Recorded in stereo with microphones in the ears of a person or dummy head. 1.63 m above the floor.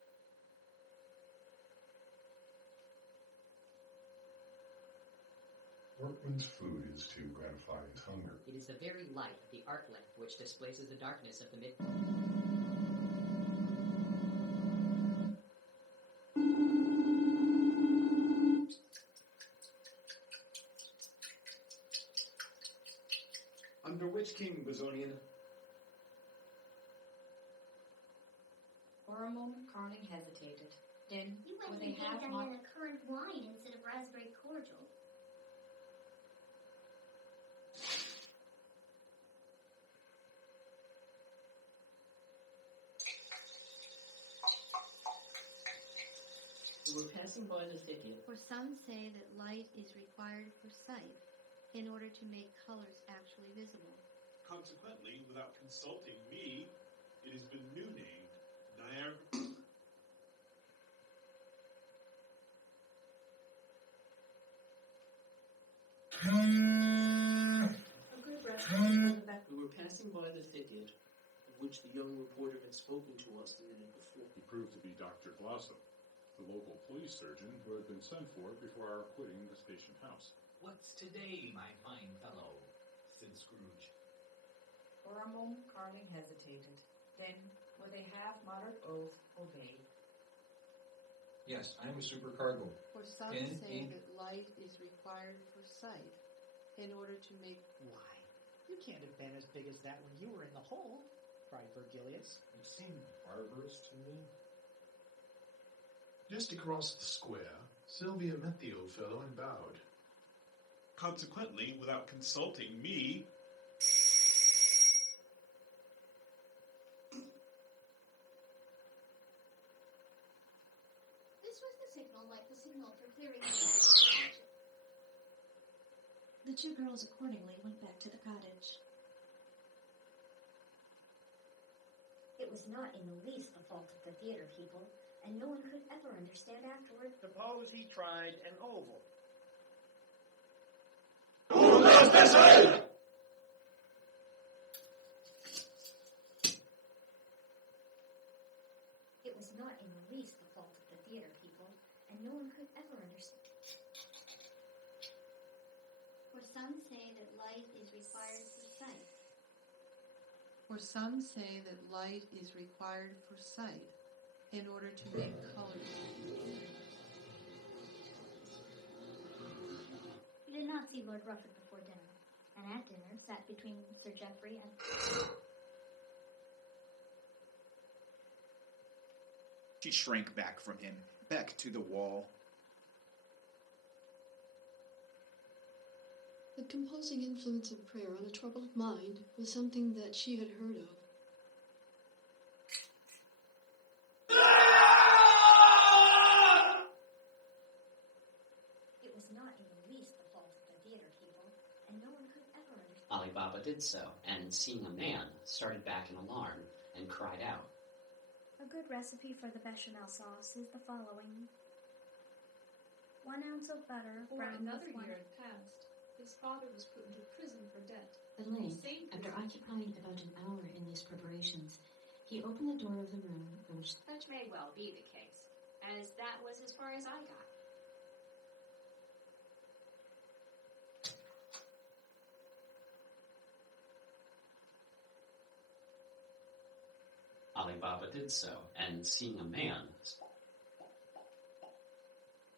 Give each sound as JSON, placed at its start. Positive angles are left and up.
{"t": 6.0, "sound": "a man speaking", "side_deg": -45, "distance_m": 1.5}
{"t": 8.5, "sound": "a man speaking", "side_deg": -30, "distance_m": 0.7}
{"t": 11.8, "sound": "typing on a keyboard", "side_deg": 15, "distance_m": 1.0}
{"t": 18.7, "sound": "dripping", "side_deg": 5, "distance_m": 2.5}
{"t": 23.8, "sound": "a man speaking", "side_deg": 25, "distance_m": 1.5}
{"t": 29.1, "sound": "a woman speaking", "side_deg": 30, "distance_m": 1.6}
{"t": 31.4, "sound": "a woman speaking", "side_deg": -70, "distance_m": 1.4}
{"t": 37.7, "sound": "a whoosh", "side_deg": 35, "distance_m": 2.0}
{"t": 43.0, "sound": "dripping", "side_deg": 20, "distance_m": 1.7}
{"t": 46.9, "sound": "a woman speaking", "side_deg": -70, "distance_m": 1.5}
{"t": 48.3, "sound": "a woman speaking", "side_deg": -60, "distance_m": 0.5}
{"t": 54.4, "sound": "a man speaking", "side_deg": -70, "distance_m": 1.3}
{"t": 59.3, "sound": "a splash", "side_deg": 5, "distance_m": 0.6}
{"t": 66.1, "sound": "a phone buzzing", "side_deg": 15, "distance_m": 2.5}
{"t": 68.1, "sound": "a woman speaking", "side_deg": 20, "distance_m": 1.7}
{"t": 69.5, "sound": "a woman speaking", "side_deg": -75, "distance_m": 1.3}
{"t": 74.3, "sound": "a man speaking", "side_deg": 30, "distance_m": 1.3}
{"t": 80.6, "sound": "a man speaking", "side_deg": 15, "distance_m": 1.6}
{"t": 85.0, "sound": "a woman speaking", "side_deg": 25, "distance_m": 2.0}
{"t": 91.5, "sound": "a man speaking", "side_deg": -25, "distance_m": 1.5}
{"t": 92.9, "sound": "a woman speaking", "side_deg": 20, "distance_m": 0.6}
{"t": 97.8, "sound": "a man speaking", "side_deg": -25, "distance_m": 0.6}
{"t": 102.5, "sound": "a man speaking", "side_deg": 15, "distance_m": 2.0}
{"t": 106.3, "sound": "a man speaking", "side_deg": 5, "distance_m": 2.5}
{"t": 111.0, "sound": "a man speaking", "side_deg": 70, "distance_m": 0.6}
{"t": 113.8, "sound": "a doorbell", "side_deg": -80, "distance_m": 0.6}
{"t": 117.1, "sound": "a splash", "side_deg": -70, "distance_m": 1.0}
{"t": 121.4, "sound": "a woman speaking", "side_deg": 40, "distance_m": 1.9}
{"t": 123.4, "sound": "a bird", "side_deg": 15, "distance_m": 1.8}
{"t": 126.4, "sound": "a woman speaking", "side_deg": -80, "distance_m": 0.6}
{"t": 132.4, "sound": "a woman speaking", "side_deg": 10, "distance_m": 2.5}
{"t": 137.2, "sound": "a man speaking", "side_deg": -10, "distance_m": 0.6}
{"t": 141.5, "sound": "a shout", "side_deg": -80, "distance_m": 0.7}
{"t": 144.7, "sound": "scissors", "side_deg": 30, "distance_m": 2.0}
{"t": 149.2, "sound": "a woman speaking", "side_deg": -50, "distance_m": 1.1}
{"t": 153.4, "sound": "tape being pulled", "side_deg": 35, "distance_m": 1.9}
{"t": 156.3, "sound": "a woman speaking", "side_deg": 40, "distance_m": 0.8}
{"t": 158.0, "sound": "whispering", "side_deg": -55, "distance_m": 0.9}
{"t": 160.7, "sound": "a woman speaking", "side_deg": -85, "distance_m": 0.6}
{"t": 165.0, "sound": "a toilet flushing", "side_deg": -65, "distance_m": 1.2}
{"t": 170.5, "sound": "a woman speaking", "side_deg": 5, "distance_m": 0.8}
{"t": 174.8, "sound": "breathing", "side_deg": -50, "distance_m": 1.3}
{"t": 179.8, "sound": "a man speaking", "side_deg": -50, "distance_m": 0.5}
{"t": 186.6, "sound": "a woman speaking", "side_deg": -5, "distance_m": 0.6}
{"t": 192.7, "sound": "keys jangling", "side_deg": -55, "distance_m": 1.0}
{"t": 194.3, "sound": "a scream", "side_deg": 40, "distance_m": 1.6}
{"t": 199.0, "sound": "a woman speaking", "side_deg": -30, "distance_m": 1.4}
{"t": 203.1, "sound": "a man speaking", "side_deg": 45, "distance_m": 2.5}
{"t": 208.6, "sound": "a woman speaking", "side_deg": 10, "distance_m": 0.6}
{"t": 214.2, "sound": "a woman speaking", "side_deg": -50, "distance_m": 1.1}
{"t": 218.4, "sound": "a woman speaking", "side_deg": 20, "distance_m": 1.7}
{"t": 224.1, "sound": "a woman speaking", "side_deg": -75, "distance_m": 1.1}
{"t": 231.0, "sound": "a squeak", "side_deg": 30, "distance_m": 3.0}
{"t": 237.6, "sound": "a man speaking", "side_deg": 10, "distance_m": 1.9}
{"t": 240.2, "sound": "a pop", "side_deg": 50, "distance_m": 1.2}